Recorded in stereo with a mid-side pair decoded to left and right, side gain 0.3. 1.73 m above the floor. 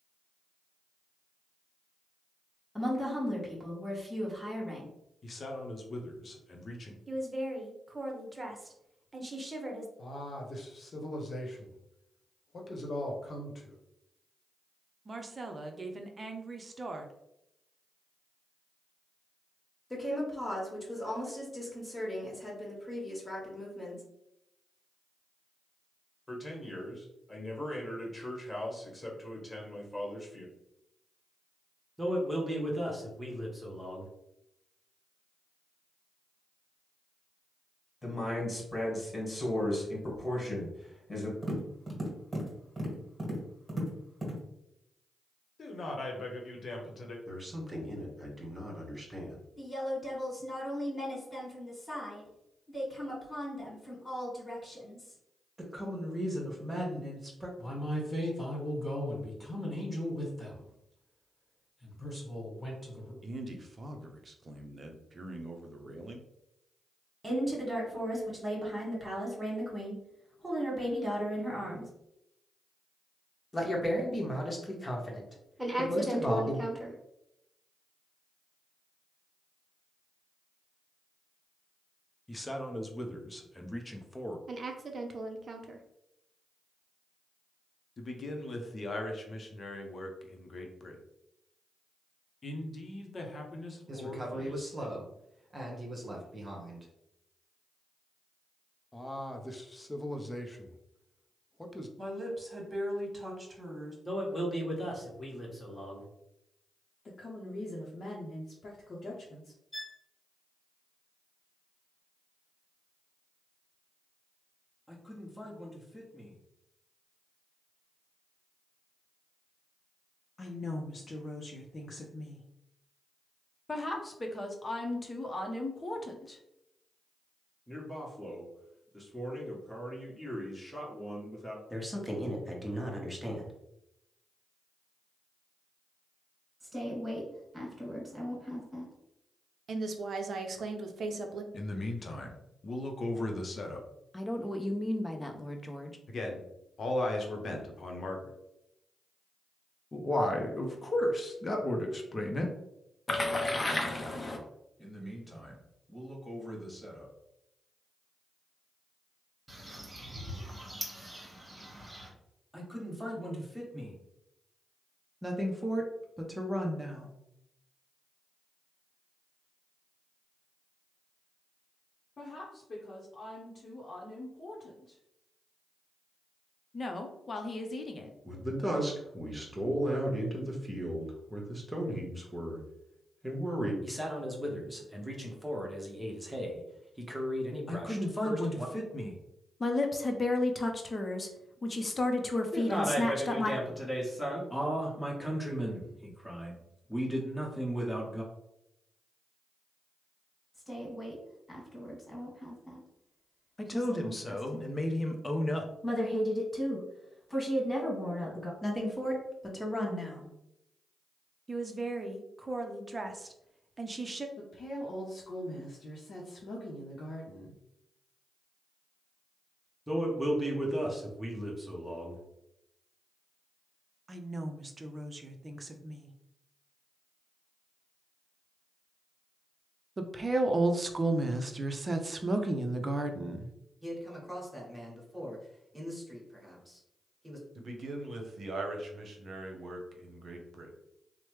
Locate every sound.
2.8 s a woman speaking: 5° right, 1.2 m
5.2 s a man speaking: 50° left, 0.8 m
7.1 s a woman speaking: 30° right, 0.9 m
10.0 s a man speaking: 55° left, 0.9 m
15.1 s a woman speaking: 40° right, 0.6 m
19.9 s a woman speaking: 20° left, 1.4 m
26.3 s a man speaking: 20° left, 1.6 m
32.0 s a man speaking: 10° right, 1.0 m
38.0 s a man speaking: 20° left, 1.8 m
41.4 s tapping: 20° right, 1.6 m
45.6 s a man speaking: 60° left, 0.9 m
47.3 s a man speaking: 25° right, 1.5 m
49.6 s a woman speaking: 30° left, 1.7 m
55.6 s a woman speaking: 25° right, 1.2 m
57.6 s a man speaking: 30° left, 1.6 m
63.2 s a man speaking: 40° right, 0.6 m
67.2 s a woman speaking: 25° right, 1.5 m
73.5 s a man speaking: 25° left, 1.1 m
75.6 s a woman speaking: 10° right, 1.5 m
82.3 s a man speaking: 15° left, 0.7 m
84.5 s a woman speaking: 55° right, 0.5 m
88.0 s a man speaking: 50° left, 0.6 m
92.4 s a man speaking: 50° left, 0.7 m
93.9 s a man speaking: 35° right, 1.0 m
98.9 s a man speaking: 20° left, 0.6 m
102.0 s a woman speaking: 25° right, 1.5 m
104.0 s a man speaking: 15° left, 1.4 m
107.0 s a woman speaking: 55° left, 0.7 m
109.7 s a violin: 35° left, 1.3 m
114.9 s a man speaking: 5° left, 1.2 m
120.4 s a woman speaking: 45° left, 0.5 m
123.7 s a woman speaking: 35° left, 0.8 m
127.7 s a man speaking: 15° left, 1.3 m
131.7 s a man speaking: 5° left, 1.1 m
136.6 s a woman speaking: 25° right, 1.8 m
139.7 s a woman speaking: 70° right, 0.5 m
141.5 s a man speaking: 50° left, 0.6 m
144.1 s a woman speaking: 15° left, 0.6 m
146.1 s a man speaking: 65° left, 0.8 m
149.9 s a man speaking: 35° left, 0.6 m
153.1 s a splash: 35° left, 0.6 m
154.8 s a man speaking: 10° left, 1.6 m
159.5 s a bird: 25° right, 1.4 m
162.5 s a man speaking: straight ahead, 1.6 m
165.2 s a woman speaking: 10° right, 0.7 m
172.2 s a woman speaking: 55° left, 0.8 m
176.7 s a woman speaking: 45° left, 0.6 m
178.2 s a man speaking: 15° right, 1.1 m
183.8 s a man speaking: 10° right, 0.9 m
187.7 s a man speaking: 35° left, 0.8 m
189.6 s a woman speaking: 35° left, 0.6 m
192.5 s a man speaking: straight ahead, 1.2 m
194.5 s a man speaking: 5° left, 1.4 m
200.5 s a woman speaking: 25° left, 1.9 m
203.6 s a man speaking: 25° left, 0.7 m
205.8 s a woman speaking: 25° left, 1.8 m
208.6 s a woman speaking: 20° left, 1.1 m
211.5 s a woman speaking: 30° right, 0.6 m
214.4 s a woman speaking: 65° left, 0.6 m
219.9 s a man speaking: 5° right, 0.9 m
224.1 s a woman speaking: 35° right, 0.5 m
230.0 s a woman speaking: 35° right, 0.5 m
233.8 s a man speaking: straight ahead, 1.5 m
237.6 s a man speaking: 65° right, 0.8 m